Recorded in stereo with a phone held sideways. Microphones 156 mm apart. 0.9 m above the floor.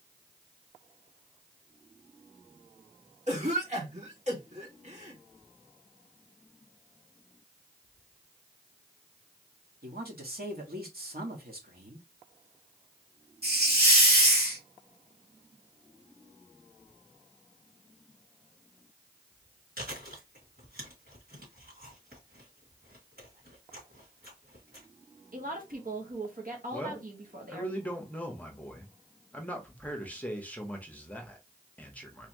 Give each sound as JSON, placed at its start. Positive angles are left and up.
{"t": 3.3, "sound": "a cough", "side_deg": -50, "distance_m": 2.0}
{"t": 9.8, "sound": "a woman speaking", "side_deg": -75, "distance_m": 1.6}
{"t": 13.4, "sound": "a hiss", "side_deg": -85, "distance_m": 1.8}
{"t": 19.8, "sound": "chewing", "side_deg": -75, "distance_m": 2.5}
{"t": 25.3, "sound": "a woman speaking", "side_deg": -60, "distance_m": 1.3}
{"t": 26.7, "sound": "a man speaking", "side_deg": 10, "distance_m": 1.1}